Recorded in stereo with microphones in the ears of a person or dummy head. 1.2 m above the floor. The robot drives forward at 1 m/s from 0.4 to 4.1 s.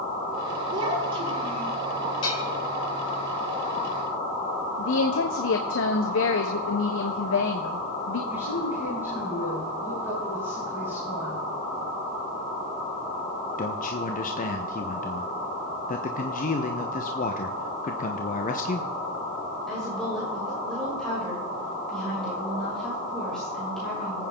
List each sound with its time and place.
0.7 s a child speaking: 25° right (ahead or behind), 6.5 m; by 1.8 s 30° right (ahead or behind), 5.5 m
2.2 s a bell: 30° left (ahead or behind), 6 m; by 2.5 s 35° left (ahead or behind), 5.5 m
4.8 s a woman speaking: 70° left (ahead or behind), 1.2 m
8.3 s a man speaking: 15° right (ahead or behind), 7 m
13.6 s a man speaking: 40° left (ahead or behind), 1.0 m
19.7 s a woman speaking: centre (ahead or behind), 6.5 m